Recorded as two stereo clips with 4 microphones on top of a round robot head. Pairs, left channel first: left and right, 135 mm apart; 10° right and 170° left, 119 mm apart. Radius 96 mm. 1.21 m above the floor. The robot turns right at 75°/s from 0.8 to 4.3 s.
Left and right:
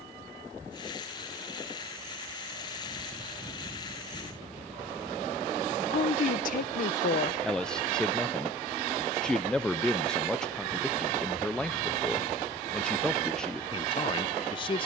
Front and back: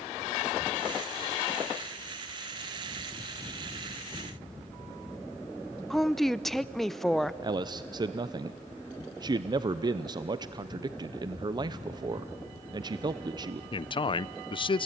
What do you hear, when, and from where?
5.9 s a woman speaking: 75° left, 0.6 m
7.4 s a man speaking: 170° left, 0.6 m
13.7 s a man speaking: 35° left, 0.5 m